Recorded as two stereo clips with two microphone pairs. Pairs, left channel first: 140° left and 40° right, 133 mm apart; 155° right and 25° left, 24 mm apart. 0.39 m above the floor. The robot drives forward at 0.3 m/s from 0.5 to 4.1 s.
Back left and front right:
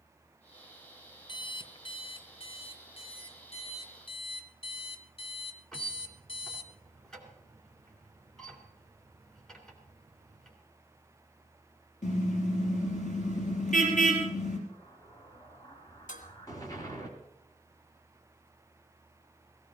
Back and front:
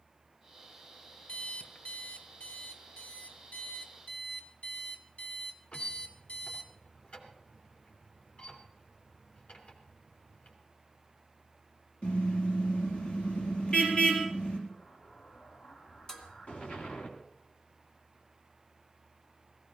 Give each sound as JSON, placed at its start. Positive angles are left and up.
{"t": 1.3, "sound": "an alarm clock", "azimuth_deg": -175, "distance_m": 0.5}
{"t": 5.7, "sound": "a squeak", "azimuth_deg": -135, "distance_m": 3.0}
{"t": 12.0, "sound": "a car horn", "azimuth_deg": 155, "distance_m": 4.5}
{"t": 14.7, "sound": "an explosion", "azimuth_deg": -160, "distance_m": 3.5}
{"t": 16.1, "sound": "dishes clattering", "azimuth_deg": 135, "distance_m": 2.5}